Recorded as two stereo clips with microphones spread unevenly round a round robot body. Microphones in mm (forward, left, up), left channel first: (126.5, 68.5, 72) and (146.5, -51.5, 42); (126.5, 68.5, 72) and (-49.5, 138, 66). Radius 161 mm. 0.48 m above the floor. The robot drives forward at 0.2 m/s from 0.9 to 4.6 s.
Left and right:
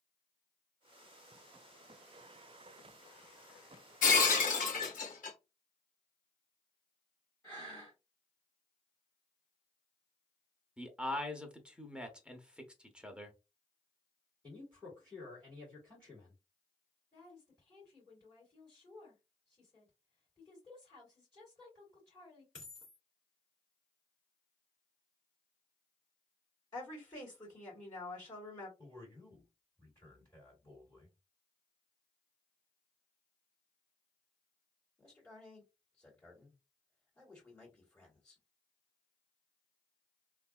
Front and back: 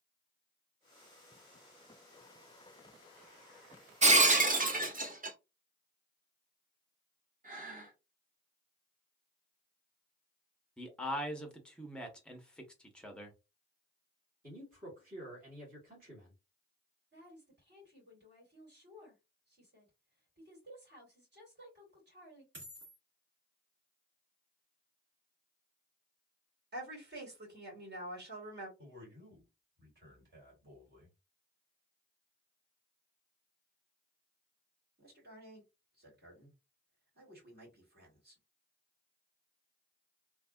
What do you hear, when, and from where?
4.0 s breaking glass: 105° left, 0.8 m; by 5.4 s 115° left, 0.8 m
7.4 s breathing: 170° left, 1.8 m
10.8 s a man speaking: 105° right, 0.7 m
14.4 s a man speaking: 175° right, 2 m
17.1 s a woman speaking: straight behind, 2.5 m
22.5 s a dropped coin: straight behind, 1.9 m
26.7 s a woman speaking: 170° left, 2 m
28.8 s a man speaking: straight behind, 2.5 m
35.0 s a man speaking: 175° left, 2.5 m